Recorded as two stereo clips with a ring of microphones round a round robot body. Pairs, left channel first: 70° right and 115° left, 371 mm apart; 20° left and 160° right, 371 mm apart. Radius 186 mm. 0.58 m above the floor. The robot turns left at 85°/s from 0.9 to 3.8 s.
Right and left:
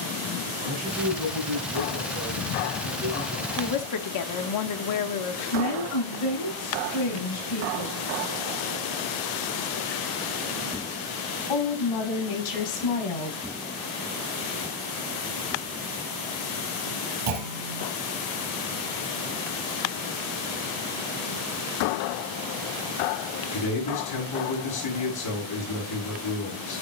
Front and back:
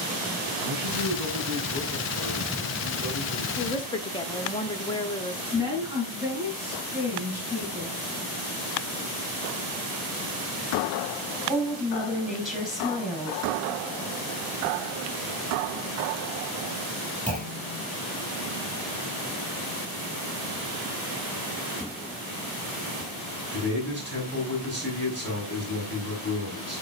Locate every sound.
0.6 s a man speaking: 175° left, 5.5 m; by 3.5 s 40° right, 5.5 m
3.6 s a woman speaking: 30° right, 0.9 m; by 5.4 s 50° right, 0.9 m
5.5 s a woman speaking: 75° right, 5.5 m
11.5 s a woman speaking: 70° right, 4.5 m
17.3 s a clunk: 110° left, 3.5 m
23.5 s a man speaking: 95° right, 5 m